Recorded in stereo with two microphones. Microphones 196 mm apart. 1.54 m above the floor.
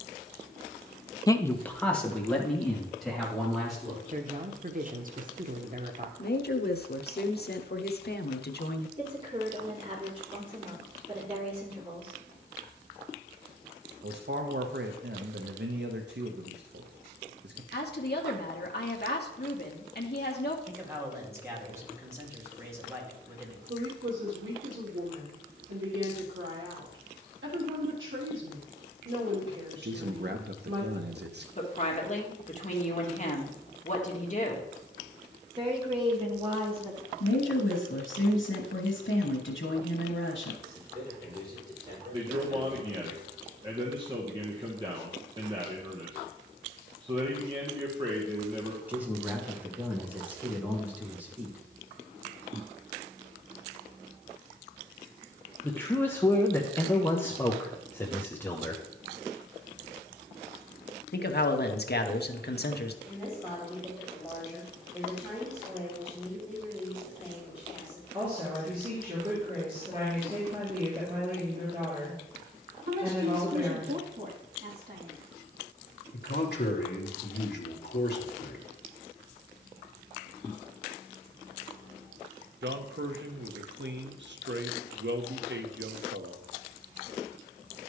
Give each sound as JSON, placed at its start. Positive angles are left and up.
{"t": 1.3, "sound": "a man speaking", "side_deg": 20, "distance_m": 0.5}
{"t": 4.1, "sound": "a man speaking", "side_deg": -45, "distance_m": 0.8}
{"t": 6.2, "sound": "a woman speaking", "side_deg": 55, "distance_m": 0.7}
{"t": 9.0, "sound": "a woman speaking", "side_deg": -30, "distance_m": 4.5}
{"t": 14.0, "sound": "a man speaking", "side_deg": -65, "distance_m": 0.7}
{"t": 17.7, "sound": "a woman speaking", "side_deg": 55, "distance_m": 1.4}
{"t": 20.7, "sound": "a man speaking", "side_deg": -15, "distance_m": 2.0}
{"t": 23.7, "sound": "a woman speaking", "side_deg": -80, "distance_m": 1.5}
{"t": 29.8, "sound": "a man speaking", "side_deg": -60, "distance_m": 0.9}
{"t": 31.6, "sound": "a woman speaking", "side_deg": 40, "distance_m": 1.8}
{"t": 35.6, "sound": "a woman speaking", "side_deg": -25, "distance_m": 2.0}
{"t": 37.2, "sound": "a woman speaking", "side_deg": 70, "distance_m": 1.3}
{"t": 40.6, "sound": "a man speaking", "side_deg": -45, "distance_m": 4.5}
{"t": 42.1, "sound": "a man speaking", "side_deg": -25, "distance_m": 1.1}
{"t": 48.9, "sound": "a man speaking", "side_deg": -10, "distance_m": 2.0}
{"t": 55.6, "sound": "a man speaking", "side_deg": 10, "distance_m": 0.8}
{"t": 61.1, "sound": "a man speaking", "side_deg": 55, "distance_m": 0.8}
{"t": 63.0, "sound": "a woman speaking", "side_deg": -5, "distance_m": 4.0}
{"t": 68.1, "sound": "a woman speaking", "side_deg": -25, "distance_m": 3.5}
{"t": 72.8, "sound": "a woman speaking", "side_deg": -50, "distance_m": 3.5}
{"t": 76.1, "sound": "a man speaking", "side_deg": 60, "distance_m": 1.5}
{"t": 82.6, "sound": "a man speaking", "side_deg": -65, "distance_m": 0.9}